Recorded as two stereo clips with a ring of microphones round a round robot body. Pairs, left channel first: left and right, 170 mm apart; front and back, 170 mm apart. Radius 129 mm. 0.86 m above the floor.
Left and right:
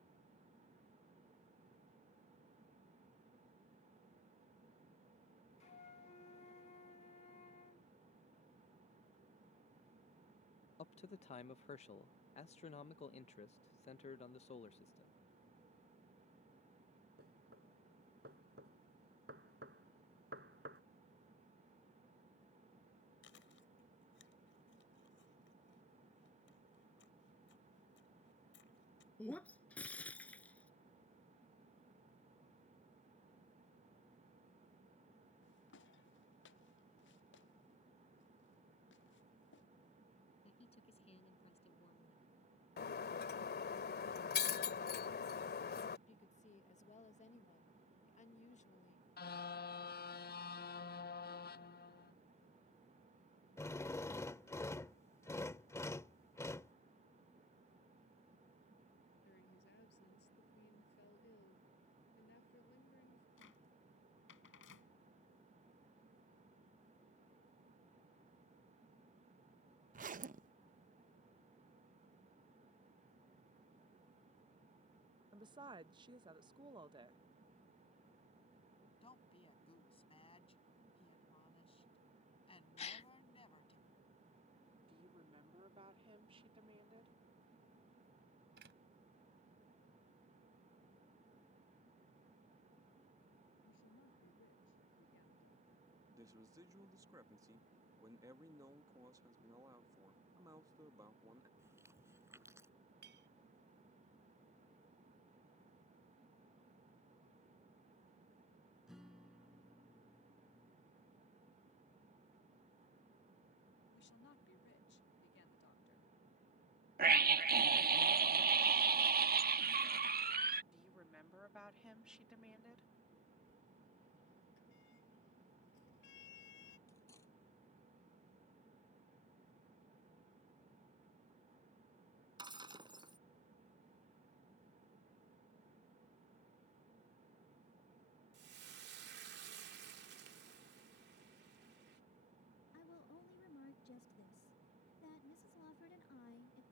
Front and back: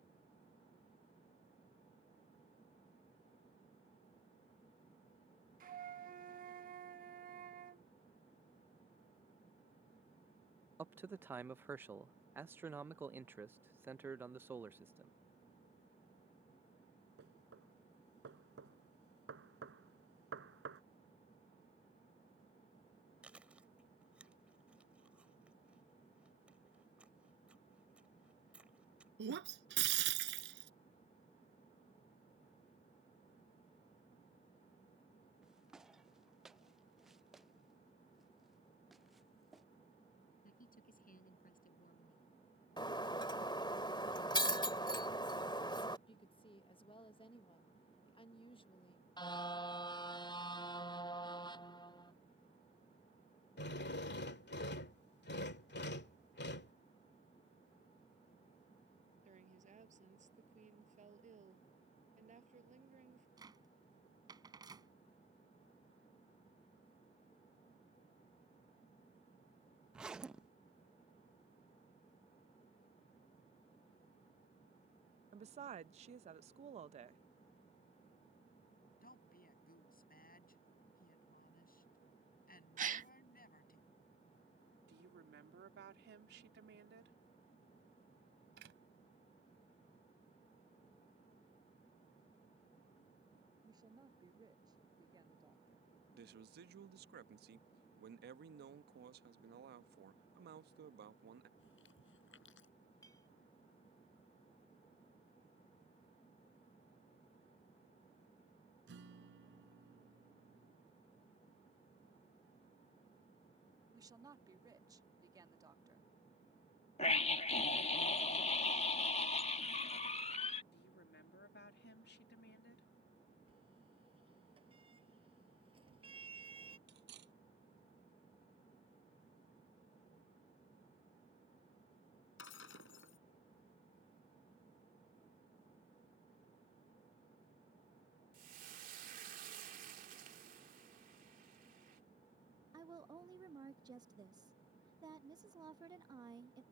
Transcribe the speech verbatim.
Up to the time of Herschel, astronomical interest centered on the solar system. Whoops. Becky took his hand and pressed it warmly. You could see, as well as anyone, unusually. During his absence, the Queen fell ill, and after lingering And besides, she is out at school all day. Don't be a goose, Madge, he admonished. And never, never do. Do you remember about him? She demanded. You shall not be rich, began the doctor. This residual discrepancy, when every known cause has been allowed for, amounts to about one. We shall not be rich, began the doctor. Do you remember about him? She demanded. I will only remark just this, that Missus Lawford and I, if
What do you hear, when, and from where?
5.6 s a flute: 145° left
10.8 s a man speaking: 105° left
17.2 s knocking: 140° right
23.2 s chewing: 95° left
29.2 s breaking glass: 175° left
35.4 s footsteps: 95° left; by 39.7 s 90° left
40.4 s a woman speaking: 35° left
42.8 s breaking glass: 65° left
46.1 s a woman speaking: 55° left
49.2 s a car horn: 65° left
53.6 s a drill: 15° left
59.2 s a woman speaking: 135° left
63.4 s a cupboard door: 115° left
69.9 s a zipper: 95° right
75.3 s a woman speaking: 145° right
79.0 s a woman speaking: 35° left
82.8 s a gasp: 145° left
84.9 s a woman speaking: 155° right
88.6 s a door slam: 135° right
93.6 s a woman speaking: 115° left
96.2 s a man speaking: 165° right
101.6 s chewing: 15° right
103.0 s a clink: 75° right
108.9 s a guitar: straight behind
113.9 s a woman speaking: 110° left
117.0 s a scream: 60° right
120.7 s a woman speaking: 5° right
123.5 s a sliding door: 120° left
126.9 s cutlery clinking: 170° left
132.4 s breaking glass: 25° right
138.3 s frying: 125° right
142.7 s a woman speaking: 115° left